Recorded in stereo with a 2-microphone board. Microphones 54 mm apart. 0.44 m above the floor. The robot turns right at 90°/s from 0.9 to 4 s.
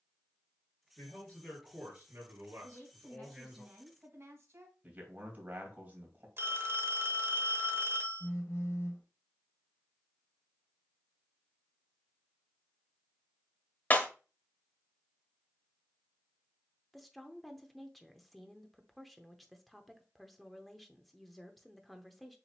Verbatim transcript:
They held to their course, "You nevertheless, with wasted all measures hands to on" mend," said the master. Yet one of the radicals in the co- The strong bent of nature is seen in the proportion which this topic of personal relations usurps in the conversation.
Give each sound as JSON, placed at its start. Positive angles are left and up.
{"t": 1.0, "sound": "a man speaking", "azimuth_deg": 130, "distance_m": 4.0}
{"t": 2.6, "sound": "a woman speaking", "azimuth_deg": 115, "distance_m": 2.5}
{"t": 4.8, "sound": "a man speaking", "side_deg": -35, "distance_m": 2.5}
{"t": 6.4, "sound": "a phone ringing", "side_deg": -45, "distance_m": 0.8}
{"t": 8.2, "sound": "a phone buzzing", "side_deg": 60, "distance_m": 1.3}
{"t": 13.9, "sound": "breaking glass", "side_deg": 30, "distance_m": 1.0}
{"t": 16.9, "sound": "a woman speaking", "side_deg": 0, "distance_m": 0.7}